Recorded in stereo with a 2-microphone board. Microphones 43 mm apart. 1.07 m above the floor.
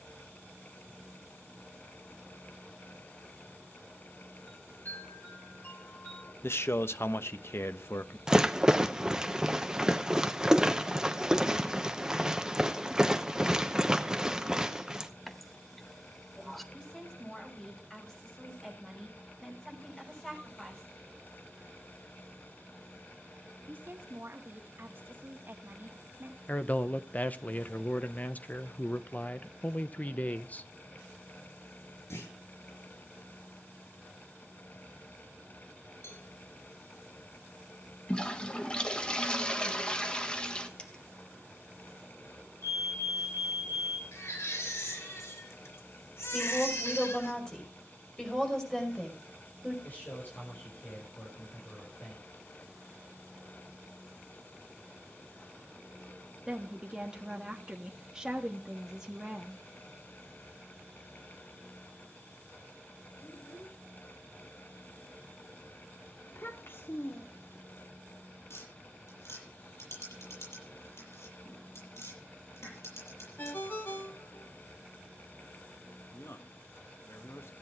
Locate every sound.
4.5 s a chime: 45° left (ahead or behind), 7.5 m
6.4 s a man speaking: 65° left (ahead or behind), 0.8 m
8.3 s a rattle: 15° right (ahead or behind), 0.8 m
15.3 s a running tap: centre (ahead or behind), 1.6 m
16.7 s a woman speaking: 15° left (ahead or behind), 7 m
23.7 s a woman speaking: 50° right (ahead or behind), 1.8 m
26.5 s a man speaking: 35° left (ahead or behind), 0.8 m
32.1 s a clunk: 85° left, 8 m
36.0 s a cowbell: 80° left, 3.5 m
38.1 s a toilet flushing: 20° left (ahead or behind), 1.4 m
40.8 s a dropped coin: 20° left (ahead or behind), 3 m
42.6 s a fire alarm: 75° left (ahead or behind), 4 m
44.1 s a baby crying: 80° left, 3 m
46.3 s a woman speaking: 15° left (ahead or behind), 5.5 m
49.8 s a man speaking: 45° left (ahead or behind), 5 m
56.5 s a woman speaking: 15° right (ahead or behind), 1.4 m
63.2 s a child speaking: 75° left (ahead or behind), 7 m
66.3 s a child speaking: 55° left (ahead or behind), 1.6 m
68.5 s tapping: 85° left, 8.5 m
73.4 s a ringtone: 50° left (ahead or behind), 1.5 m
76.1 s a man speaking: 65° left (ahead or behind), 1.2 m